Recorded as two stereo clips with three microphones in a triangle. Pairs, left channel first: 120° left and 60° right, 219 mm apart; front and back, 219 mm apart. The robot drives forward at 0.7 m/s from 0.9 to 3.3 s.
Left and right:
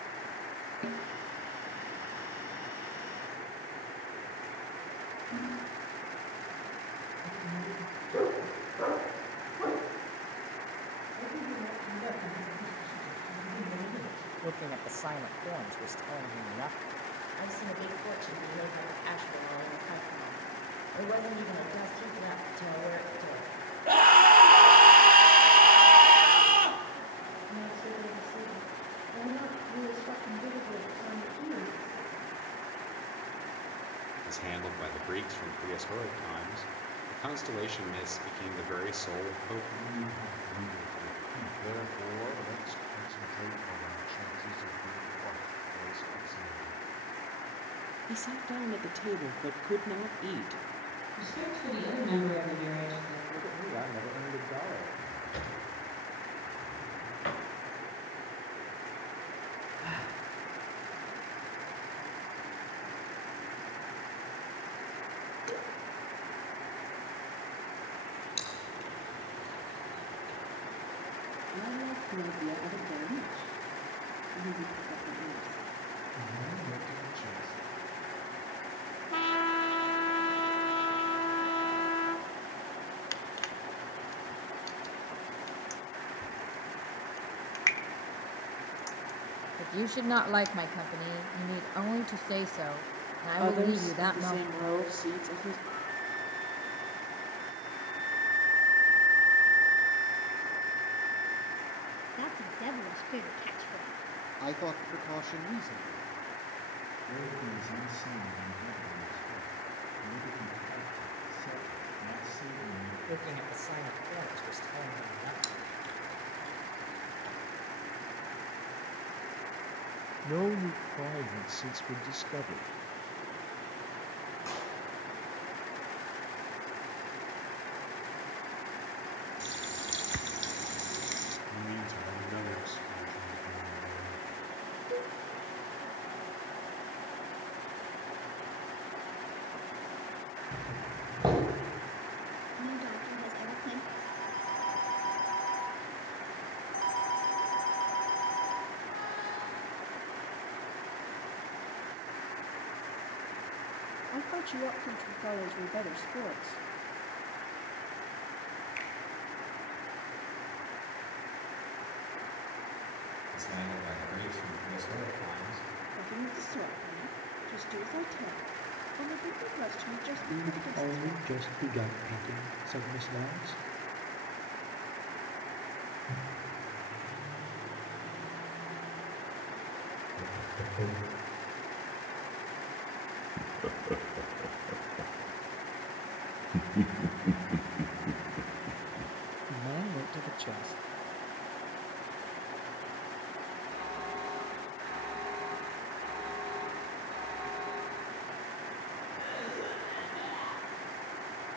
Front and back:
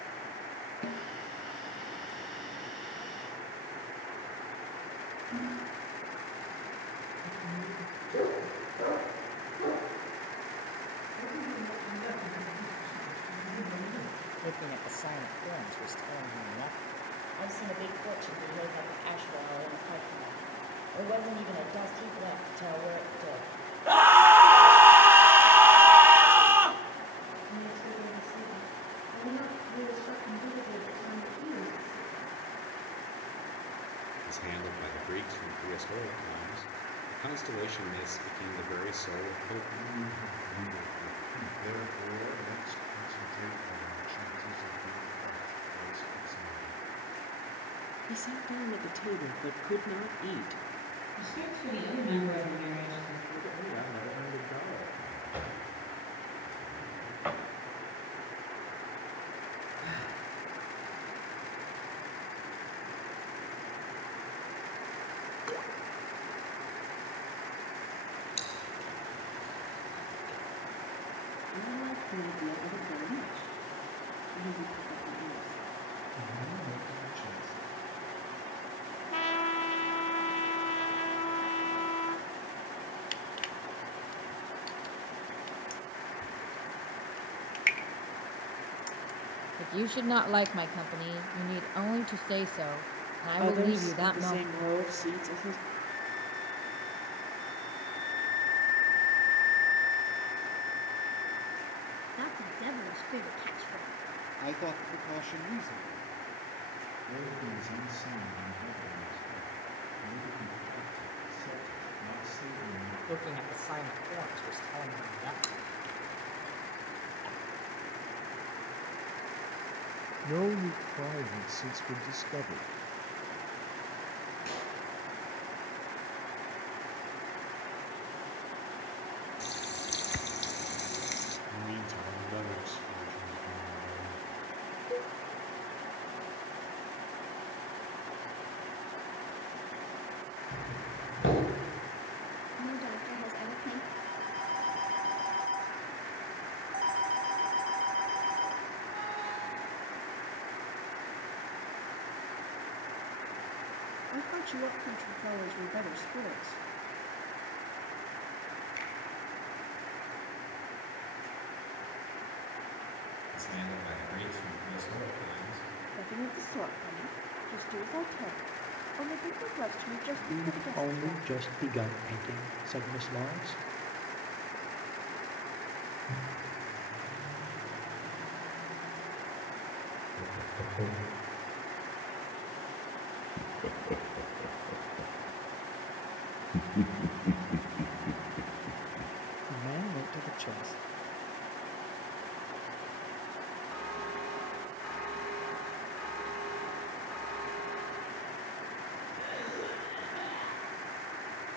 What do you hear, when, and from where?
0.8 s a snare drum: 25° right, 2.5 m; by 1.1 s 30° right, 2.5 m
5.3 s hammering: 90° left, 6 m
7.2 s a dog barking: 40° left, 5 m
11.2 s a man speaking: 5° left, 5.5 m
14.4 s a man speaking: 15° left, 0.6 m
17.4 s a woman speaking: 125° left, 3 m
23.9 s a scream: 100° right, 1.7 m
27.5 s a woman speaking: 10° left, 4.5 m
34.3 s a man speaking: 30° left, 2 m
39.7 s a man speaking: 25° right, 3.5 m
41.6 s a man speaking: 175° right, 2.5 m
48.1 s a woman speaking: straight ahead, 1.5 m
51.2 s a woman speaking: 50° left, 9.5 m
53.3 s a man speaking: 10° left, 2 m
55.0 s a drawer: 100° left, 2.5 m
59.8 s a gasp: 25° left, 5 m
65.5 s dripping: 95° right, 1.5 m
68.4 s chewing: 60° left, 4 m
71.5 s a woman speaking: 10° right, 1.8 m
76.2 s a man speaking: 50° left, 6 m
79.1 s a trumpet: 55° left, 1.4 m
83.1 s crushing: 45° left, 0.9 m
89.6 s a woman speaking: 120° right, 0.6 m
93.4 s a woman speaking: 125° right, 1.6 m
95.7 s a flute: 55° right, 1.5 m
102.2 s a woman speaking: 165° left, 1.5 m
104.4 s a man speaking: 50° left, 1.2 m
107.1 s a man speaking: 145° left, 4.5 m
113.1 s a man speaking: 95° right, 2.5 m
115.4 s chewing: 80° right, 0.8 m
120.2 s a man speaking: 145° right, 0.7 m
124.5 s a clap: 45° left, 8 m
129.4 s a running tap: 35° right, 0.7 m
131.5 s a man speaking: 125° left, 2 m
134.9 s a cowbell: 65° right, 1.8 m
140.5 s a doorbell: 10° left, 6.5 m
142.6 s a woman speaking: 45° right, 1.8 m
143.9 s a phone ringing: 135° left, 3 m
148.8 s a squeak: 125° left, 8.5 m
154.1 s a woman speaking: straight behind, 1.5 m
158.8 s a finger snap: 70° left, 4.5 m
163.3 s a man speaking: 10° left, 7 m
166.0 s a woman speaking: 80° right, 1.6 m
170.2 s a man speaking: 85° right, 1.7 m
176.1 s a microwave: 10° left, 4 m
180.2 s laughter: 70° left, 3 m
183.4 s laughter: 20° left, 1.0 m
189.5 s a man speaking: 10° right, 0.5 m
193.7 s a buzzer: 85° left, 8.5 m
199.1 s a cough: 55° left, 4 m